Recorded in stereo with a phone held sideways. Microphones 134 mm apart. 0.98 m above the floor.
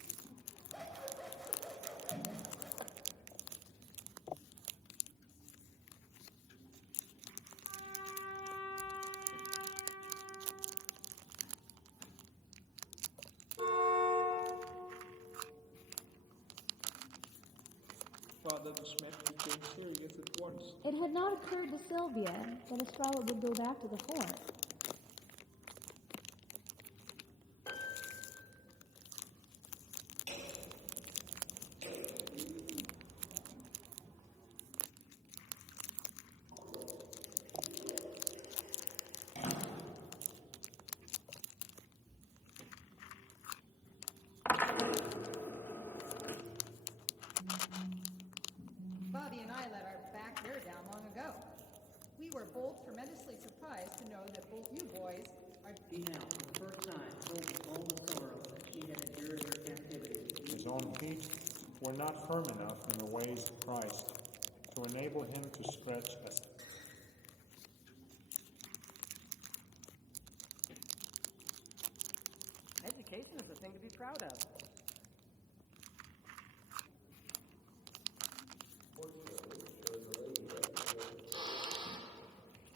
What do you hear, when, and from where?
0.7 s scissors: centre (ahead or behind), 5 m
2.8 s chopping: 35° right (ahead or behind), 1.2 m
7.6 s a trumpet: 50° right (ahead or behind), 8 m
13.6 s a car horn: 40° right (ahead or behind), 6 m
18.4 s a woman speaking: 45° right (ahead or behind), 1.6 m
20.8 s a woman speaking: 35° left (ahead or behind), 0.6 m
27.7 s a piano: 25° left (ahead or behind), 3.5 m
30.3 s hammering: 65° right (ahead or behind), 5 m
36.5 s a toilet flushing: 85° right, 5 m
39.4 s a door slam: 60° left (ahead or behind), 5.5 m
44.5 s a drill: 15° left (ahead or behind), 1.6 m
47.4 s a phone buzzing: 65° right (ahead or behind), 1.9 m
49.1 s a woman speaking: centre (ahead or behind), 1.9 m
55.9 s a man speaking: 15° left (ahead or behind), 2.5 m
60.5 s a man speaking: 55° left (ahead or behind), 1.5 m
66.6 s a clink: 30° right (ahead or behind), 9 m
72.8 s a man speaking: 15° left (ahead or behind), 1.3 m
79.0 s a man speaking: 40° left (ahead or behind), 4.5 m
81.3 s a drill: 40° right (ahead or behind), 3.5 m